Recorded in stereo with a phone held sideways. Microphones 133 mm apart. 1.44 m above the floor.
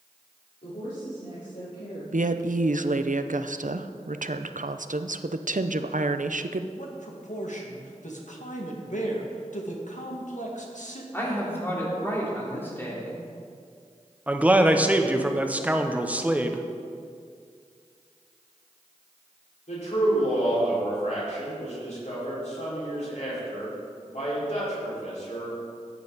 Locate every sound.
0.6 s a woman speaking: 70° left (ahead or behind), 4.5 m; by 2.0 s 80° left, 2 m
2.1 s a woman speaking: 80° right, 0.6 m
6.8 s a man speaking: 70° left (ahead or behind), 1.9 m
11.1 s a man speaking: 15° left (ahead or behind), 3 m
14.3 s a man speaking: 10° right (ahead or behind), 0.9 m
19.7 s a man speaking: 65° left (ahead or behind), 5 m